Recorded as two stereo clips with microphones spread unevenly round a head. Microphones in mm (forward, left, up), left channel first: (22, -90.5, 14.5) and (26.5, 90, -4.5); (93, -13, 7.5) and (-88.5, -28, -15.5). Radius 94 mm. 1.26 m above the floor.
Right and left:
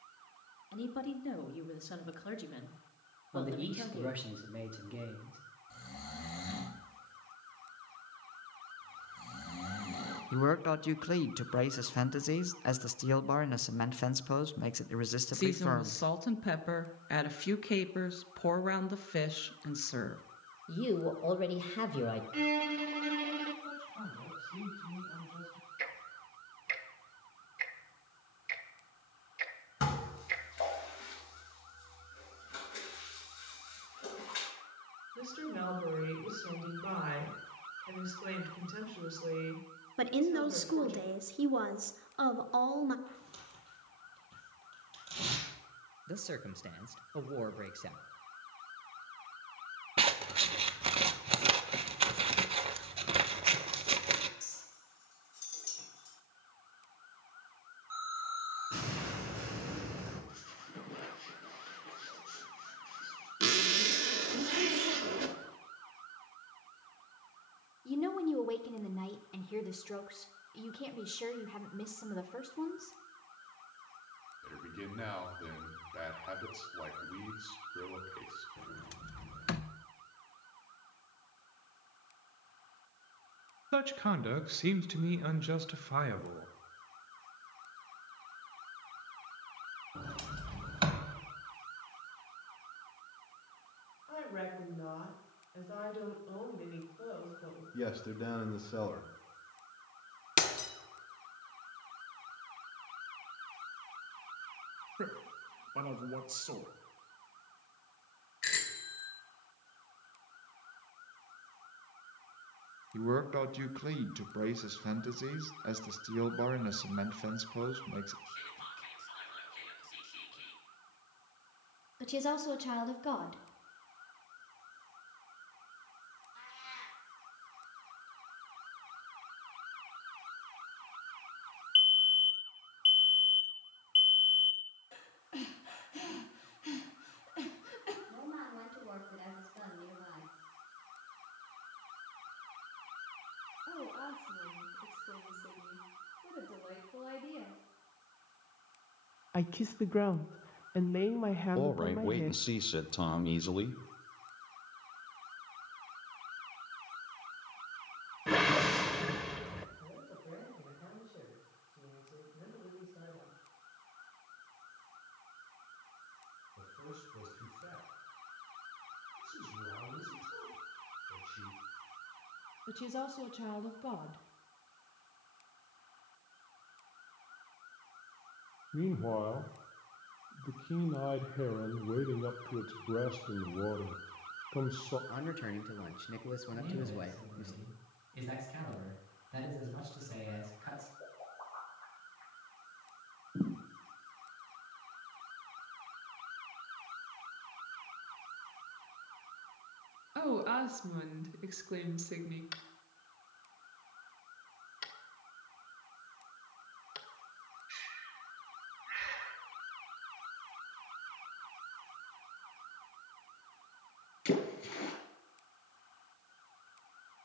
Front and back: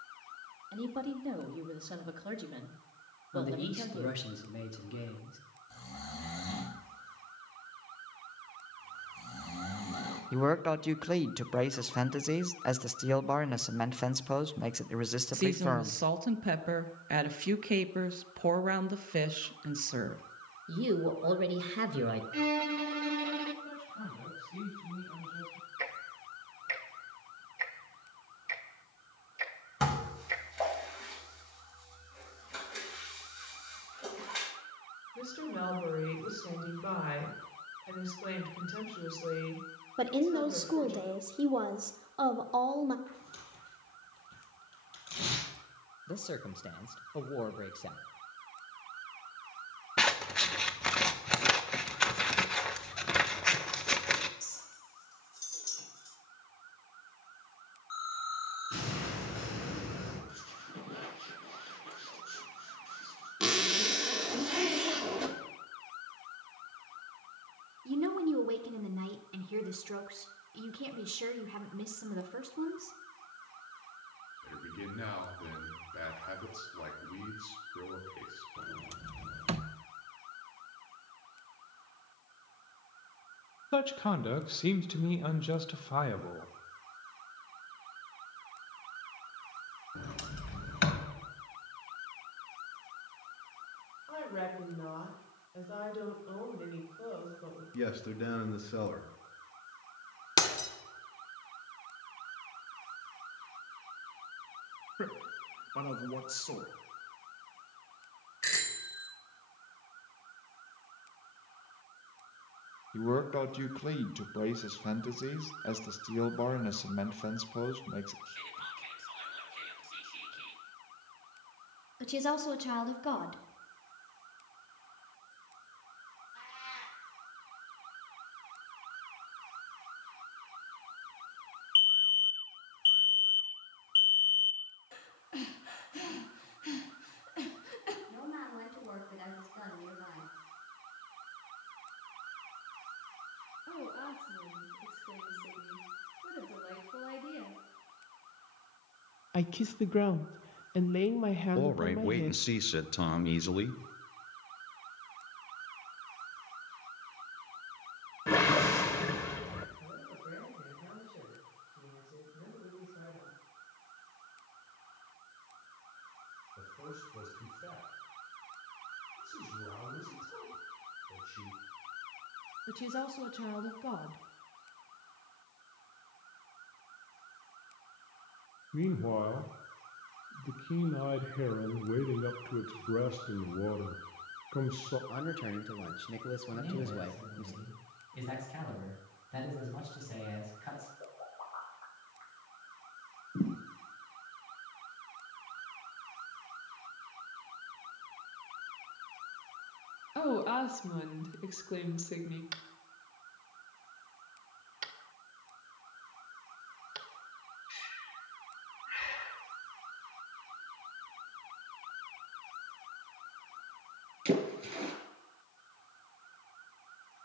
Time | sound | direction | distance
0.7 | a woman speaking | 110° right | 1.9 m
3.3 | a man speaking | 5° left | 2.5 m
5.7 | snoring | 50° right | 3 m
10.3 | a man speaking | 90° right | 0.6 m
15.3 | a woman speaking | 130° right | 0.7 m
20.7 | a woman speaking | 150° right | 1.4 m
22.3 | a violin | 140° left | 0.8 m
23.6 | a man speaking | 25° right | 8 m
25.8 | ticking | 115° left | 1.1 m
29.8 | dishes clattering | 85° right | 5.5 m
35.1 | a woman speaking | 50° left | 4 m
40.0 | a woman speaking | 115° left | 1.0 m
43.1 | tearing paper | 30° left | 5.5 m
46.1 | a man speaking | 70° left | 0.8 m
50.0 | scissors | 100° left | 0.6 m
54.4 | a clink | 65° right | 4 m
57.9 | an explosion | 10° left | 7.5 m
60.3 | a squeak | 50° right | 5.5 m
63.4 | a zipper | 95° left | 1.3 m
67.8 | a woman speaking | 165° right | 1.0 m
74.4 | a man speaking | straight ahead | 3 m
78.6 | a sliding door | 120° right | 0.5 m
83.7 | a man speaking | 70° left | 0.9 m
90.0 | a sliding door | 25° left | 2.5 m
94.1 | a woman speaking | 55° right | 6 m
97.7 | a man speaking | 25° right | 1.9 m
100.4 | breaking glass | 60° right | 2.5 m
105.0 | a man speaking | 50° left | 1.6 m
108.4 | a bicycle bell | 70° right | 4 m
112.9 | a man speaking | 60° left | 0.8 m
118.2 | whispering | 120° right | 3 m
122.0 | a woman speaking | 45° right | 2 m
126.3 | a cat meowing | 75° right | 4.5 m
131.8 | a fire alarm | 65° right | 1.0 m
134.9 | breathing | 40° right | 2 m
138.1 | a woman speaking | 30° left | 7 m
143.7 | a woman speaking | 30° right | 2.5 m
149.3 | a woman speaking | 15° right | 0.5 m
151.6 | a man speaking | 25° right | 0.7 m
158.3 | a whoosh | 20° right | 1.0 m
159.8 | a man speaking | 30° right | 5.5 m
166.6 | a man speaking | 75° left | 6 m
172.7 | a woman speaking | 35° right | 1.0 m
178.7 | a man speaking | 25° right | 1.0 m
185.1 | a man speaking | 55° right | 1.0 m
186.5 | a man speaking | 60° left | 6.5 m
191.0 | a pop | 35° right | 8.5 m
193.3 | a thud | 10° left | 3 m
200.2 | a woman speaking | 65° left | 1.6 m
202.5 | tapping | 140° right | 1.3 m
207.7 | breathing | 60° left | 1.2 m
214.2 | a splash | 115° right | 5.5 m